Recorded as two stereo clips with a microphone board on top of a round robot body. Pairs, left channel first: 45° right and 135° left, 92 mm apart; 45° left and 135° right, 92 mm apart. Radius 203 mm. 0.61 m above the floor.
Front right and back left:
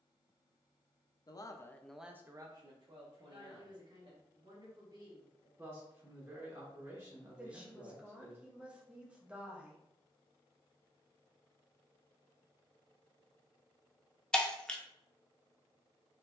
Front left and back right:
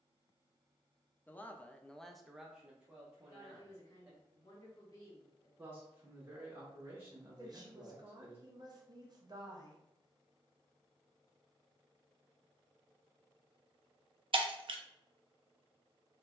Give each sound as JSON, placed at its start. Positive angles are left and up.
{"t": 1.3, "sound": "a man speaking", "azimuth_deg": -20, "distance_m": 0.7}
{"t": 3.2, "sound": "a woman speaking", "azimuth_deg": 100, "distance_m": 1.5}
{"t": 5.6, "sound": "a man speaking", "azimuth_deg": 175, "distance_m": 1.1}
{"t": 7.4, "sound": "a woman speaking", "azimuth_deg": -150, "distance_m": 1.0}
{"t": 14.3, "sound": "breaking glass", "azimuth_deg": -125, "distance_m": 0.6}